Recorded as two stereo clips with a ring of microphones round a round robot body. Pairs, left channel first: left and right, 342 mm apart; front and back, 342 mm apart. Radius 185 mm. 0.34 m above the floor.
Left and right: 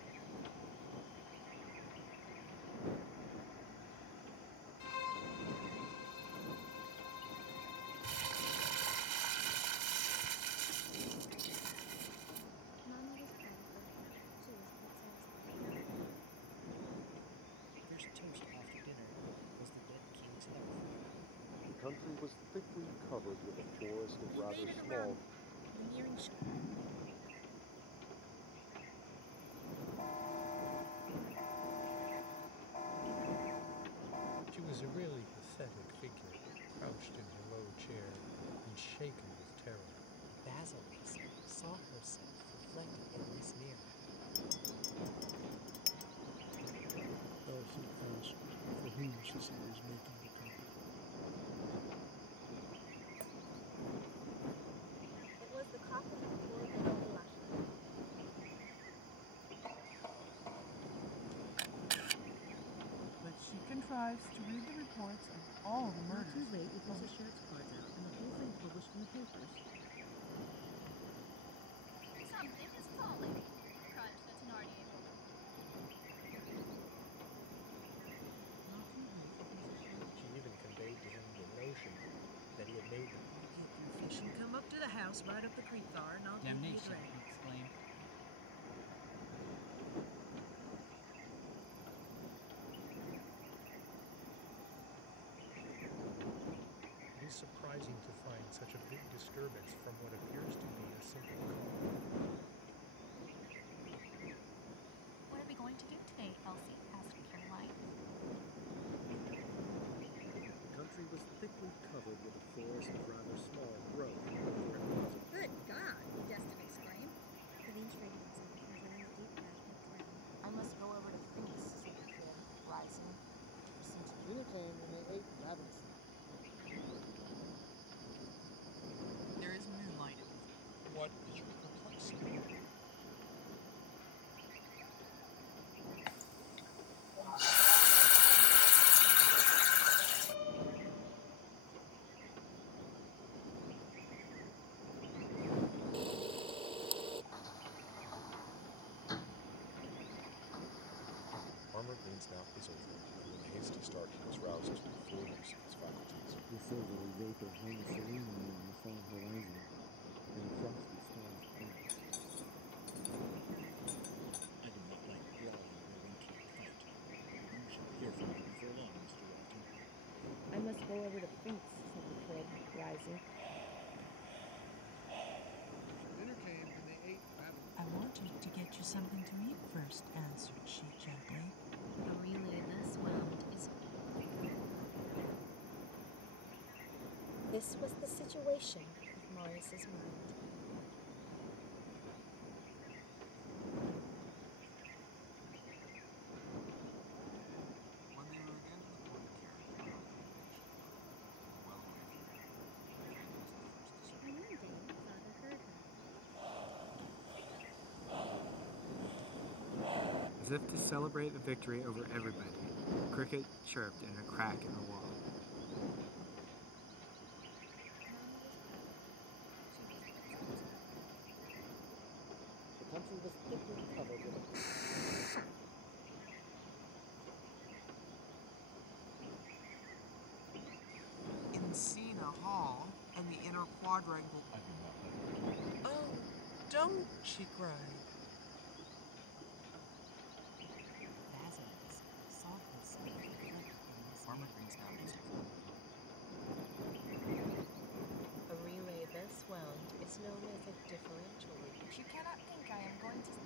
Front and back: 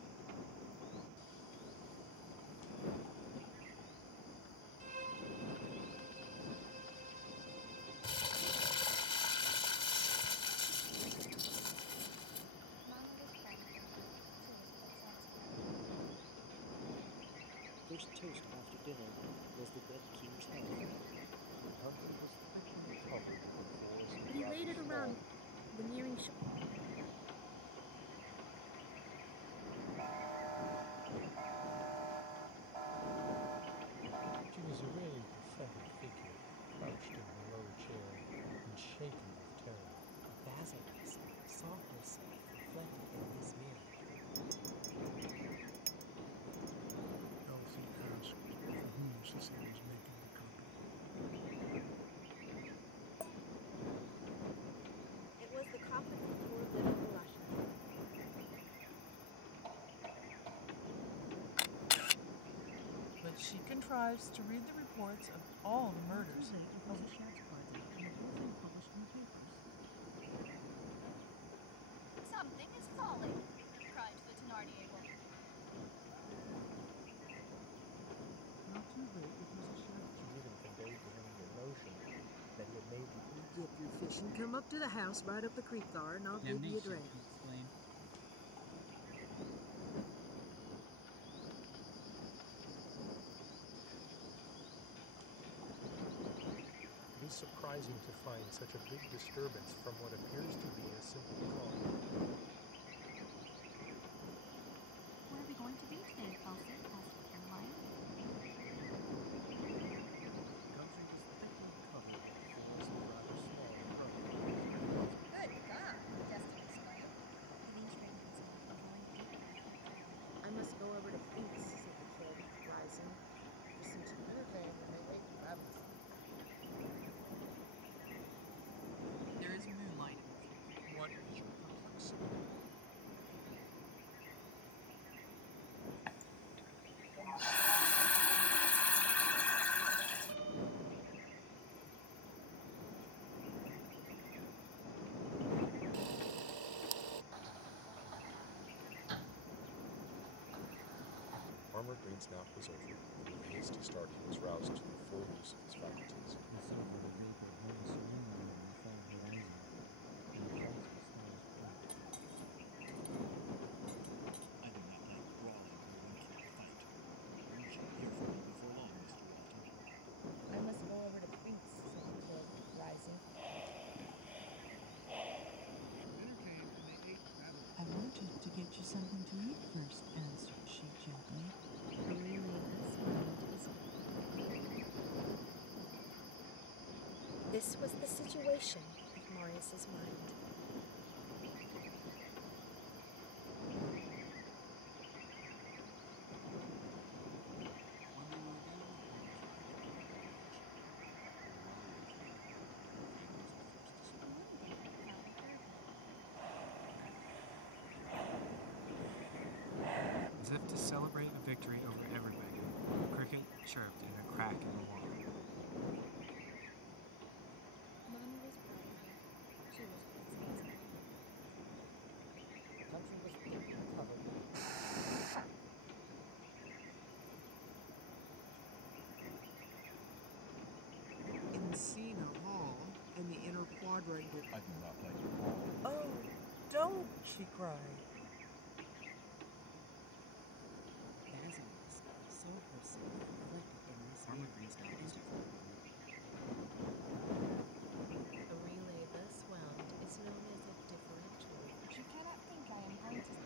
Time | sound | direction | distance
4.8 | a violin | 110° left | ?
8.0 | crumpling | 75° right | ?
12.8 | a woman speaking | 150° left | ?
17.9 | a man speaking | 110° right | ?
21.7 | a man speaking | 175° left | ?
24.3 | a woman speaking | 95° right | ?
26.4 | an explosion | 150° left | ?
30.0 | a buzzer | 160° left | ?
34.5 | a man speaking | 120° left | ?
40.3 | a woman speaking | 135° left | ?
44.4 | a clink | 115° left | ?
47.5 | a man speaking | 160° right | ?
53.2 | a clink | 80° right | ?
55.4 | a woman speaking | 30° right | ?
59.6 | knocking | 170° left | ?
61.6 | a camera shutter | 35° right | ?
63.2 | a woman speaking | 5° left | ?
66.1 | a woman speaking | 145° left | ?
72.2 | a woman speaking | 35° left | ?
78.7 | a woman speaking | 55° right | ?
80.2 | a man speaking | 110° left | ?
83.3 | a woman speaking | 80° right | ?
86.4 | a man speaking | 125° left | ?
97.2 | a man speaking | 70° right | ?
105.3 | a woman speaking | 85° left | ?
110.6 | a man speaking | 150° left | ?
115.3 | a woman speaking | 150° left | ?
117.7 | a woman speaking | 150° right | ?
120.4 | a woman speaking | 125° right | ?
124.2 | a man speaking | 165° left | ?
129.4 | a woman speaking | 135° right | ?
130.9 | a man speaking | 155° left | ?
136.1 | a running tap | 85° left | ?
140.3 | a piano | 120° left | ?
145.9 | a camera shutter | 165° right | ?
147.3 | a sliding door | 170° left | ?
151.7 | a man speaking | 50° left | ?
156.5 | a man speaking | 170° right | ?
161.9 | cutlery clinking | 95° left | ?
164.6 | a man speaking | 140° right | ?
170.5 | a woman speaking | 175° left | ?
173.3 | breathing | 95° right | ?
176.2 | a man speaking | 130° left | ?
177.8 | a woman speaking | 110° left | ?
182.1 | a woman speaking | 110° left | ?
187.5 | a woman speaking | 25° left | ?
198.1 | a man speaking | 110° right | ?
204.2 | a woman speaking | 150° right | ?
206.3 | breathing | 165° right | ?
210.4 | a man speaking | 175° right | ?
218.1 | a woman speaking | 75° right | ?
222.8 | a man speaking | 160° right | ?
224.5 | a drill | 150° left | ?
231.5 | a woman speaking | 110° left | ?
234.5 | a man speaking | 90° right | ?
235.8 | a woman speaking | 100° left | ?
241.2 | a woman speaking | 120° right | ?
244.3 | a man speaking | 60° left | ?
248.5 | a woman speaking | 175° left | ?
251.8 | a woman speaking | 105° left | ?